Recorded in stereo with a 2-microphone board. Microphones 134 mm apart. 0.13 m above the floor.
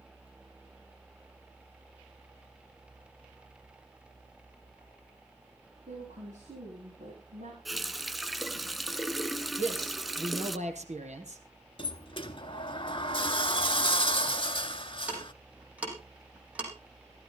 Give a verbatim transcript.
You're consuming, but nothing. This we know by experience.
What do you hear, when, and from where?
5.9 s a woman speaking: 70° right (ahead or behind), 9 m
7.7 s a running tap: centre (ahead or behind), 0.8 m
9.6 s a man speaking: 65° right (ahead or behind), 3.5 m
11.8 s a sliding door: 40° left (ahead or behind), 0.8 m
15.1 s ticking: 10° right (ahead or behind), 5 m